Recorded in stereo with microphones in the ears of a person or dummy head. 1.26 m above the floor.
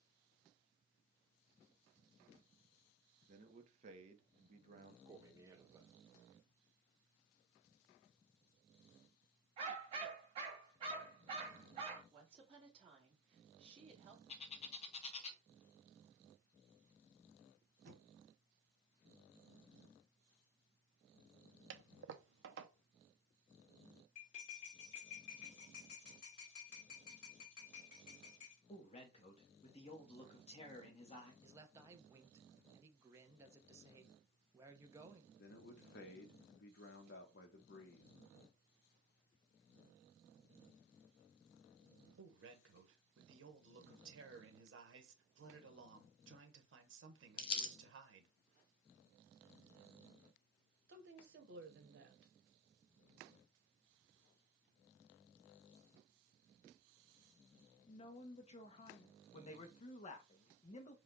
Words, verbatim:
Then it would fade and be drowned out. Come mierda. Once upon a time, she had helped. Oh, Redcoat, with the old look of terror in his eye. His left eye winked, and he grinned as if to say, "Where are you going?" Then it would fade and be drowned out by the breeze. Oh, Redcoat, with the old look of terror in his eyes, fluttered along, trying to find something under which to hide. Something simpler than that. No one but your Highness. When they were through laughing, Nimble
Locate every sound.
3.3 s a man speaking: 45° right (ahead or behind), 0.8 m
5.0 s a man speaking: 15° right (ahead or behind), 0.8 m
9.6 s a dog barking: 35° right (ahead or behind), 1.5 m
12.1 s a woman speaking: 40° right (ahead or behind), 2 m
14.3 s a bird: 40° left (ahead or behind), 0.6 m
17.9 s knocking: 85° right, 1.3 m
21.7 s a toilet flushing: 70° right (ahead or behind), 0.6 m
24.1 s cutlery clinking: 50° left (ahead or behind), 1.8 m
28.7 s a man speaking: 35° left (ahead or behind), 1.3 m
31.4 s a man speaking: 25° right (ahead or behind), 0.6 m
35.4 s a man speaking: 65° left (ahead or behind), 1.0 m
42.2 s a man speaking: 75° right (ahead or behind), 1.0 m
47.4 s crumpling: 25° left (ahead or behind), 1.0 m
50.9 s a woman speaking: 60° right (ahead or behind), 1.0 m
57.9 s a woman speaking: 40° left (ahead or behind), 1.0 m
59.3 s a man speaking: 45° left (ahead or behind), 0.8 m